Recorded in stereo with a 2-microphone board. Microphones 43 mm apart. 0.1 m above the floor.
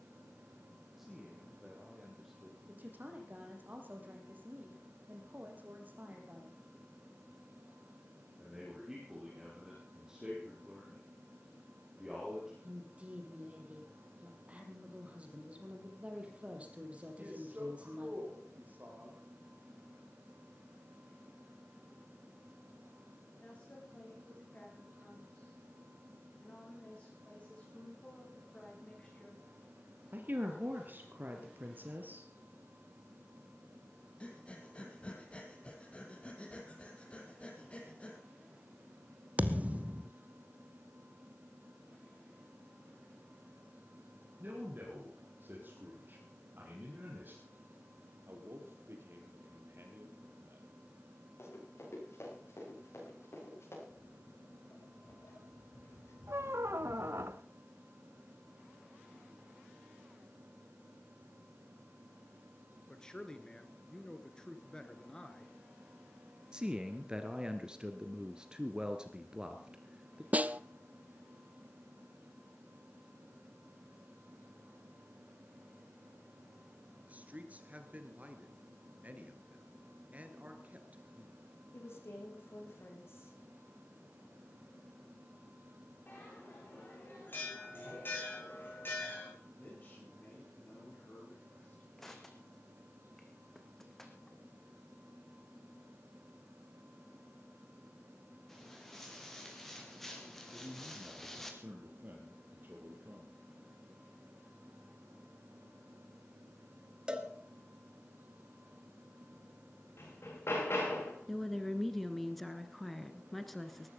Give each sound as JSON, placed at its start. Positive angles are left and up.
{"t": 1.0, "sound": "a man speaking", "side_deg": -5, "distance_m": 3.0}
{"t": 2.6, "sound": "a woman speaking", "side_deg": -45, "distance_m": 4.0}
{"t": 8.4, "sound": "a man speaking", "side_deg": -10, "distance_m": 4.5}
{"t": 12.6, "sound": "a woman speaking", "side_deg": -30, "distance_m": 4.0}
{"t": 17.2, "sound": "a man speaking", "side_deg": -45, "distance_m": 6.0}
{"t": 23.4, "sound": "a woman speaking", "side_deg": 30, "distance_m": 8.5}
{"t": 30.1, "sound": "a woman speaking", "side_deg": -45, "distance_m": 2.0}
{"t": 34.2, "sound": "breathing", "side_deg": 30, "distance_m": 3.0}
{"t": 39.4, "sound": "a thud", "side_deg": -35, "distance_m": 1.0}
{"t": 44.4, "sound": "a man speaking", "side_deg": -45, "distance_m": 4.0}
{"t": 48.3, "sound": "a man speaking", "side_deg": -65, "distance_m": 3.5}
{"t": 51.4, "sound": "running footsteps", "side_deg": 90, "distance_m": 10.0}
{"t": 53.9, "sound": "footsteps", "side_deg": 80, "distance_m": 7.5}
{"t": 56.3, "sound": "a squeak", "side_deg": -80, "distance_m": 0.9}
{"t": 62.9, "sound": "a man speaking", "side_deg": 15, "distance_m": 1.5}
{"t": 66.5, "sound": "a man speaking", "side_deg": -20, "distance_m": 1.4}
{"t": 70.3, "sound": "a snare drum", "side_deg": -35, "distance_m": 0.5}
{"t": 77.1, "sound": "a man speaking", "side_deg": -35, "distance_m": 2.0}
{"t": 81.7, "sound": "a woman speaking", "side_deg": 70, "distance_m": 5.5}
{"t": 86.1, "sound": "a bell", "side_deg": 55, "distance_m": 9.0}
{"t": 89.5, "sound": "a man speaking", "side_deg": 40, "distance_m": 10.0}
{"t": 92.0, "sound": "crushing", "side_deg": 5, "distance_m": 2.5}
{"t": 98.5, "sound": "footsteps", "side_deg": 5, "distance_m": 6.5}
{"t": 100.5, "sound": "a man speaking", "side_deg": -45, "distance_m": 3.0}
{"t": 107.1, "sound": "a cowbell", "side_deg": -25, "distance_m": 1.5}
{"t": 110.0, "sound": "hammering", "side_deg": 75, "distance_m": 7.0}
{"t": 111.3, "sound": "a woman speaking", "side_deg": 0, "distance_m": 1.5}